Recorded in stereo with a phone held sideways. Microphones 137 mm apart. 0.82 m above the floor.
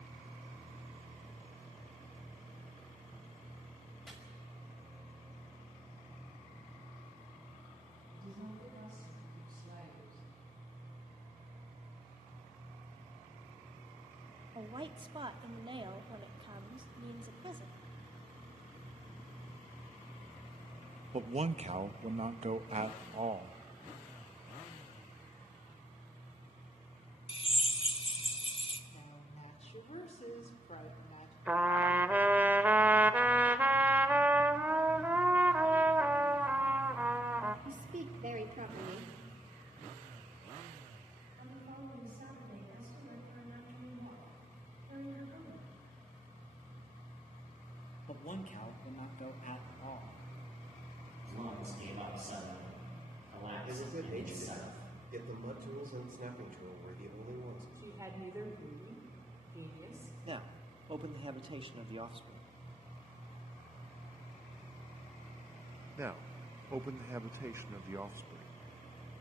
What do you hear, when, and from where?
4.1 s chopping: 5° right (ahead or behind), 5.5 m
8.1 s a woman speaking: 80° right, 5 m
14.6 s a woman speaking: 35° right (ahead or behind), 1.2 m
21.1 s a man speaking: 50° right (ahead or behind), 0.6 m
27.3 s a drill: 40° left (ahead or behind), 1.2 m
28.9 s a woman speaking: 50° left (ahead or behind), 2 m
31.5 s a trumpet: 10° right (ahead or behind), 0.8 m
37.6 s a woman speaking: 60° right (ahead or behind), 2 m
41.4 s a woman speaking: 80° right, 6.5 m
48.1 s a man speaking: 60° left (ahead or behind), 1.7 m
51.3 s a man speaking: 50° right (ahead or behind), 8 m
53.7 s a man speaking: 75° right (ahead or behind), 3 m
57.8 s a woman speaking: 20° right (ahead or behind), 3 m
60.2 s a man speaking: 40° right (ahead or behind), 1.2 m
66.0 s a man speaking: 15° right (ahead or behind), 0.5 m